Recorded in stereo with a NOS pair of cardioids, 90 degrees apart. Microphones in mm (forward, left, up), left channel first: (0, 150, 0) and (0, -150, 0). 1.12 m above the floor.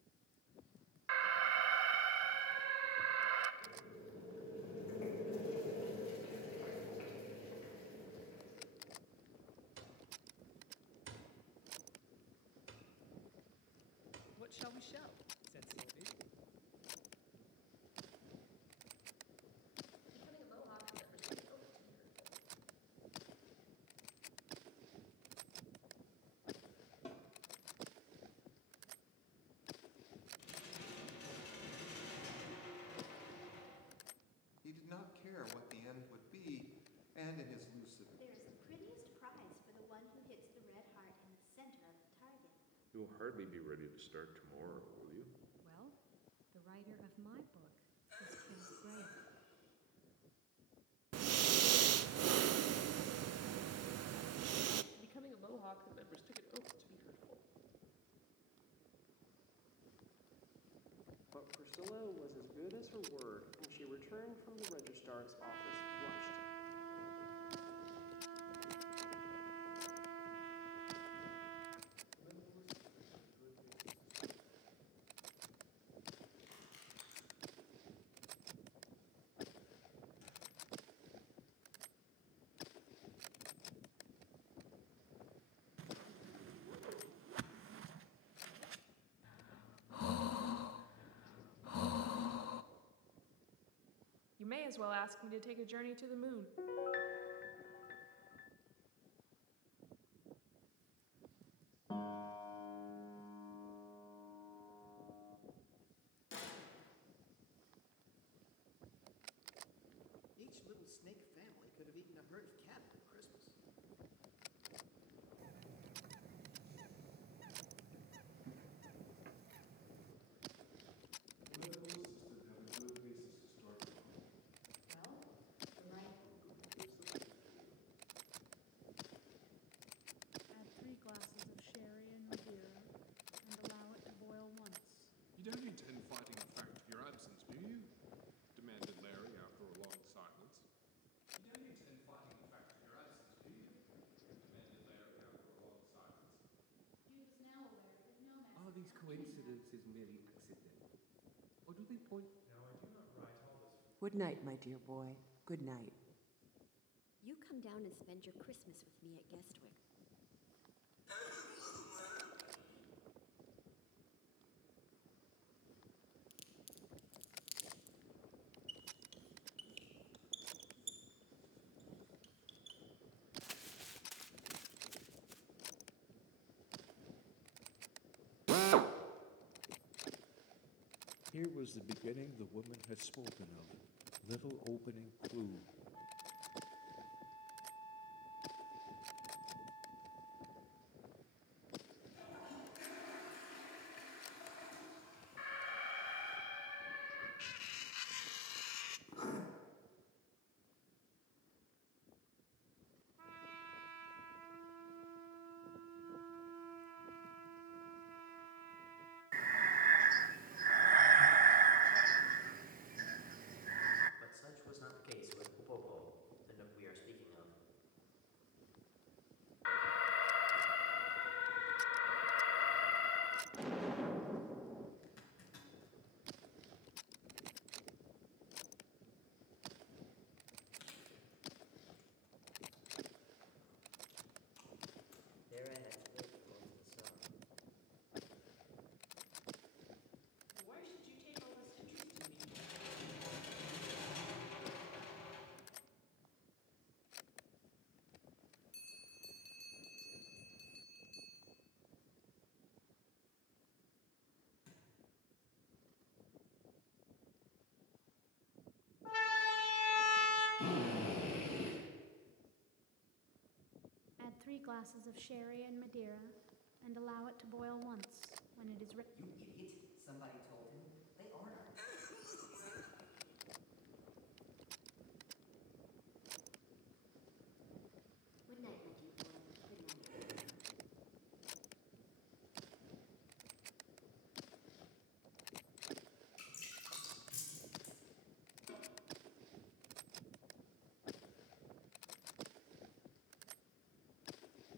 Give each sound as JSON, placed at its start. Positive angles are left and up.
{"t": 1.1, "sound": "an alarm", "azimuth_deg": -60, "distance_m": 1.0}
{"t": 3.6, "sound": "boiling", "azimuth_deg": 65, "distance_m": 7.0}
{"t": 9.8, "sound": "an alarm clock", "azimuth_deg": -45, "distance_m": 1.6}
{"t": 14.4, "sound": "a man speaking", "azimuth_deg": 40, "distance_m": 0.9}
{"t": 20.1, "sound": "a woman speaking", "azimuth_deg": 50, "distance_m": 4.0}
{"t": 27.1, "sound": "a snare drum", "azimuth_deg": 20, "distance_m": 2.0}
{"t": 30.4, "sound": "dishes clattering", "azimuth_deg": 50, "distance_m": 8.0}
{"t": 34.6, "sound": "a man speaking", "azimuth_deg": 65, "distance_m": 2.0}
{"t": 38.2, "sound": "a woman speaking", "azimuth_deg": 55, "distance_m": 3.0}
{"t": 42.9, "sound": "a man speaking", "azimuth_deg": -40, "distance_m": 1.5}
{"t": 45.6, "sound": "a woman speaking", "azimuth_deg": -55, "distance_m": 1.3}
{"t": 48.1, "sound": "a cough", "azimuth_deg": 45, "distance_m": 5.5}
{"t": 51.1, "sound": "breathing", "azimuth_deg": -55, "distance_m": 0.6}
{"t": 54.9, "sound": "a woman speaking", "azimuth_deg": 25, "distance_m": 2.0}
{"t": 61.3, "sound": "a woman speaking", "azimuth_deg": 10, "distance_m": 1.9}
{"t": 65.4, "sound": "a trumpet", "azimuth_deg": -45, "distance_m": 0.6}
{"t": 72.2, "sound": "a man speaking", "azimuth_deg": 50, "distance_m": 3.0}
{"t": 76.4, "sound": "crushing", "azimuth_deg": 40, "distance_m": 6.0}
{"t": 80.2, "sound": "a thud", "azimuth_deg": 60, "distance_m": 7.5}
{"t": 85.8, "sound": "a whoosh", "azimuth_deg": -45, "distance_m": 0.6}
{"t": 89.2, "sound": "breathing", "azimuth_deg": 55, "distance_m": 0.8}
{"t": 94.4, "sound": "a woman speaking", "azimuth_deg": -65, "distance_m": 1.0}
{"t": 96.6, "sound": "a piano", "azimuth_deg": 30, "distance_m": 0.6}
{"t": 101.9, "sound": "a piano", "azimuth_deg": 15, "distance_m": 1.3}
{"t": 106.3, "sound": "a gunshot", "azimuth_deg": 40, "distance_m": 1.8}
{"t": 110.4, "sound": "a man speaking", "azimuth_deg": 50, "distance_m": 1.9}
{"t": 115.4, "sound": "a bird", "azimuth_deg": -35, "distance_m": 0.6}
{"t": 121.5, "sound": "a man speaking", "azimuth_deg": 65, "distance_m": 8.0}
{"t": 124.9, "sound": "a woman speaking", "azimuth_deg": 50, "distance_m": 5.0}
{"t": 126.2, "sound": "a man speaking", "azimuth_deg": 50, "distance_m": 4.5}
{"t": 130.5, "sound": "a woman speaking", "azimuth_deg": 45, "distance_m": 1.1}
{"t": 135.4, "sound": "a man speaking", "azimuth_deg": -70, "distance_m": 1.3}
{"t": 141.4, "sound": "a man speaking", "azimuth_deg": 65, "distance_m": 6.0}
{"t": 147.1, "sound": "a woman speaking", "azimuth_deg": 60, "distance_m": 6.5}
{"t": 148.6, "sound": "a man speaking", "azimuth_deg": -60, "distance_m": 1.2}
{"t": 152.4, "sound": "a man speaking", "azimuth_deg": 50, "distance_m": 6.0}
{"t": 154.0, "sound": "a woman speaking", "azimuth_deg": -10, "distance_m": 0.6}
{"t": 157.2, "sound": "a woman speaking", "azimuth_deg": 50, "distance_m": 0.8}
{"t": 161.1, "sound": "a cough", "azimuth_deg": 50, "distance_m": 4.0}
{"t": 166.3, "sound": "a crack", "azimuth_deg": 20, "distance_m": 1.3}
{"t": 168.7, "sound": "a squeak", "azimuth_deg": -20, "distance_m": 1.6}
{"t": 173.4, "sound": "crumpling", "azimuth_deg": 0, "distance_m": 1.1}
{"t": 178.5, "sound": "a drill", "azimuth_deg": -70, "distance_m": 0.7}
{"t": 181.3, "sound": "a man speaking", "azimuth_deg": 25, "distance_m": 0.6}
{"t": 185.9, "sound": "a flute", "azimuth_deg": 15, "distance_m": 0.9}
{"t": 192.1, "sound": "a toilet flushing", "azimuth_deg": 60, "distance_m": 8.5}
{"t": 195.4, "sound": "an alarm", "azimuth_deg": 50, "distance_m": 7.0}
{"t": 197.4, "sound": "cutlery clinking", "azimuth_deg": 65, "distance_m": 0.5}
{"t": 199.1, "sound": "writing", "azimuth_deg": 20, "distance_m": 3.0}
{"t": 203.2, "sound": "a trumpet", "azimuth_deg": -70, "distance_m": 1.8}
{"t": 209.3, "sound": "breathing", "azimuth_deg": -30, "distance_m": 0.6}
{"t": 214.2, "sound": "a man speaking", "azimuth_deg": 70, "distance_m": 4.5}
{"t": 219.7, "sound": "an alarm", "azimuth_deg": 50, "distance_m": 0.8}
{"t": 223.5, "sound": "an explosion", "azimuth_deg": 0, "distance_m": 1.2}
{"t": 225.0, "sound": "a zipper", "azimuth_deg": 60, "distance_m": 3.0}
{"t": 230.8, "sound": "chewing", "azimuth_deg": 65, "distance_m": 3.0}
{"t": 235.5, "sound": "a man speaking", "azimuth_deg": 30, "distance_m": 3.0}
{"t": 240.6, "sound": "a woman speaking", "azimuth_deg": 60, "distance_m": 5.5}
{"t": 242.5, "sound": "dishes clattering", "azimuth_deg": 60, "distance_m": 3.0}
{"t": 248.7, "sound": "a bell", "azimuth_deg": 35, "distance_m": 3.5}
{"t": 254.7, "sound": "a thud", "azimuth_deg": 70, "distance_m": 6.5}
{"t": 259.1, "sound": "a siren", "azimuth_deg": 55, "distance_m": 3.0}
{"t": 260.6, "sound": "a drill", "azimuth_deg": 65, "distance_m": 6.5}
{"t": 264.2, "sound": "a woman speaking", "azimuth_deg": -60, "distance_m": 0.9}
{"t": 269.1, "sound": "a man speaking", "azimuth_deg": 70, "distance_m": 6.5}
{"t": 271.8, "sound": "a cough", "azimuth_deg": 30, "distance_m": 3.0}
{"t": 278.5, "sound": "a woman speaking", "azimuth_deg": 40, "distance_m": 3.5}
{"t": 280.0, "sound": "a drawer", "azimuth_deg": -30, "distance_m": 1.6}
{"t": 286.4, "sound": "dripping", "azimuth_deg": 50, "distance_m": 6.5}
{"t": 288.7, "sound": "a snare drum", "azimuth_deg": 55, "distance_m": 8.0}